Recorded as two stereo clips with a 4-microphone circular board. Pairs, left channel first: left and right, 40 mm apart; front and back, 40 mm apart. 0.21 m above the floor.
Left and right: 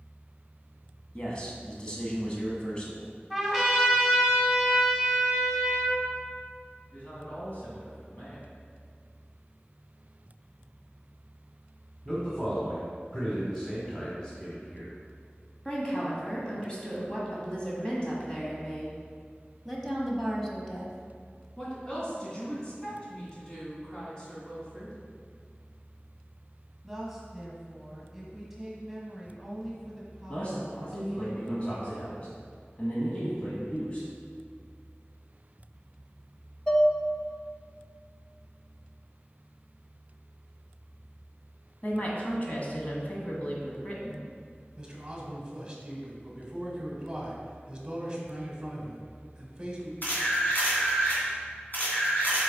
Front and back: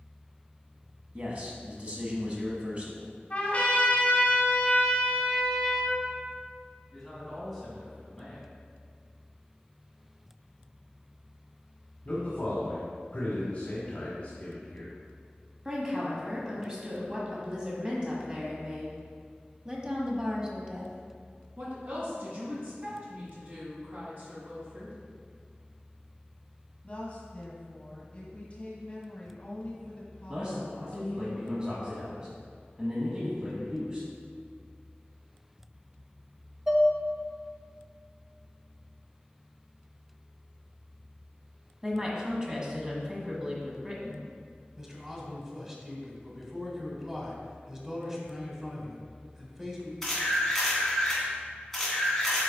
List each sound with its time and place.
1.1 s a man speaking: 145° left, 1.3 m
3.3 s a trumpet: 10° left, 1.5 m
6.9 s a man speaking: 85° left, 2 m
12.1 s a man speaking: 30° left, 1.4 m
15.7 s a woman speaking: 135° left, 1.2 m
19.6 s a woman speaking: 165° left, 1.0 m
21.6 s a woman speaking: 155° left, 2.5 m
26.8 s a woman speaking: 10° right, 1.4 m
30.3 s a man speaking: 125° left, 1.3 m
36.7 s dishes clattering: 130° left, 0.6 m
41.8 s a woman speaking: 115° left, 1.3 m
44.8 s a man speaking: 125° right, 1.2 m
50.0 s a camera shutter: 85° left, 2 m